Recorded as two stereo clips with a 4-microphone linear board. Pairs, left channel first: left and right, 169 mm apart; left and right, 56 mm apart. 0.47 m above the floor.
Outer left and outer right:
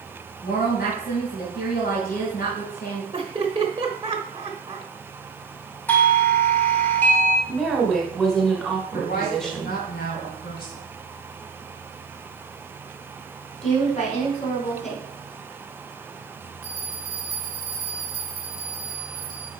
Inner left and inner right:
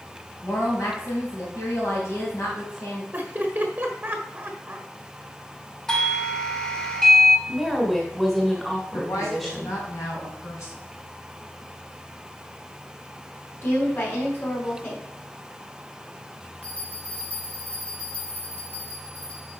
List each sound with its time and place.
0.4 s a woman speaking: 75° left (ahead or behind), 2.5 m
3.1 s laughter: 30° right (ahead or behind), 1.0 m
5.9 s a doorbell: 10° left (ahead or behind), 1.3 m
7.5 s a woman speaking: 5° left (ahead or behind), 1.5 m
8.9 s a woman speaking: 75° left (ahead or behind), 4.5 m
13.6 s a woman speaking: 45° left (ahead or behind), 4 m
16.6 s a bell: 25° left (ahead or behind), 4.5 m